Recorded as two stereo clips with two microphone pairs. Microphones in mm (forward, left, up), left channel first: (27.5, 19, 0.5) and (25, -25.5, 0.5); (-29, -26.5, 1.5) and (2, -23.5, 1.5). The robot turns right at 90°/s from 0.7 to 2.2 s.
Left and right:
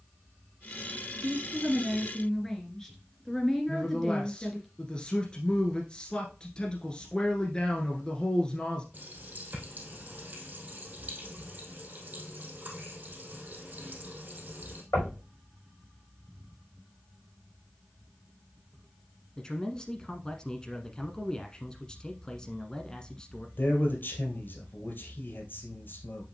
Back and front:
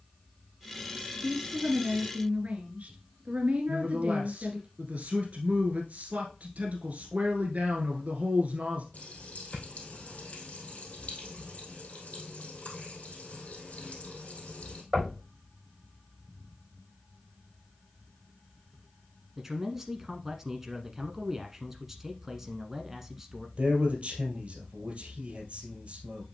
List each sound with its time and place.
1.2 s a woman speaking: 75° right, 2.5 m; by 4.7 s 15° left, 2.5 m
3.7 s a man speaking: 25° left, 1.8 m
8.9 s a running tap: 135° right, 3 m
14.9 s knocking: 85° left, 5 m
19.4 s a man speaking: 70° left, 1.2 m
23.6 s a man speaking: 55° left, 3 m